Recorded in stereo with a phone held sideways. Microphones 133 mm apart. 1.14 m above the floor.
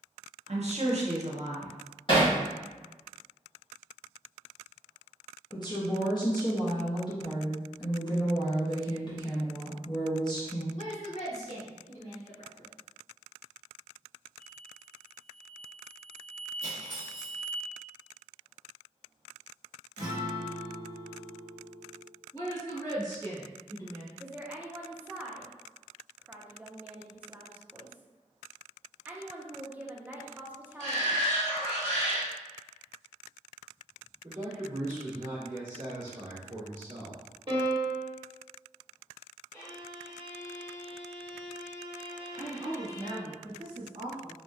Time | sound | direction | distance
0.5 | a woman speaking | 55° right (ahead or behind) | 0.8 m
2.1 | hammering | 40° left (ahead or behind) | 1.0 m
5.5 | a woman speaking | 35° left (ahead or behind) | 0.7 m
10.8 | a woman speaking | 60° left (ahead or behind) | 1.2 m
14.4 | an explosion | 45° right (ahead or behind) | 0.7 m
16.6 | cutlery clinking | 75° left (ahead or behind) | 1.4 m
20.0 | a guitar | 75° left (ahead or behind) | 1.1 m
22.3 | a woman speaking | 30° left (ahead or behind) | 1.8 m
24.2 | a woman speaking | 10° right (ahead or behind) | 0.6 m
30.8 | a shout | 45° left (ahead or behind) | 1.4 m
34.2 | a man speaking | 25° right (ahead or behind) | 1.1 m
37.5 | a piano | 40° right (ahead or behind) | 0.9 m
39.5 | a violin | 20° left (ahead or behind) | 1.0 m
42.4 | a woman speaking | 45° right (ahead or behind) | 1.4 m